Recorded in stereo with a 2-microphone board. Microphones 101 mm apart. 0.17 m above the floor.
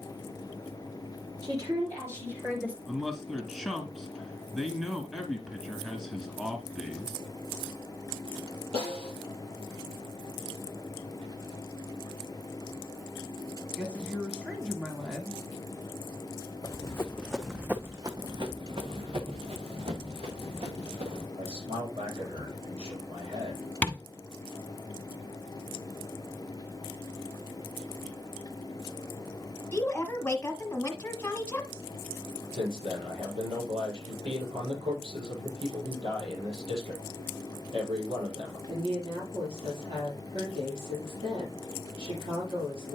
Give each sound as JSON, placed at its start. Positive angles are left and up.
{"t": 1.4, "sound": "a woman speaking", "side_deg": -40, "distance_m": 3.5}
{"t": 2.9, "sound": "a man speaking", "side_deg": -5, "distance_m": 1.3}
{"t": 8.7, "sound": "a snare drum", "side_deg": -75, "distance_m": 5.0}
{"t": 13.8, "sound": "a woman speaking", "side_deg": -10, "distance_m": 1.0}
{"t": 16.6, "sound": "running footsteps", "side_deg": 35, "distance_m": 0.8}
{"t": 21.4, "sound": "a man speaking", "side_deg": -75, "distance_m": 6.0}
{"t": 23.8, "sound": "tapping", "side_deg": 15, "distance_m": 1.0}
{"t": 29.7, "sound": "a woman speaking", "side_deg": 15, "distance_m": 1.4}
{"t": 32.5, "sound": "a man speaking", "side_deg": -70, "distance_m": 5.5}
{"t": 38.7, "sound": "a woman speaking", "side_deg": -70, "distance_m": 3.5}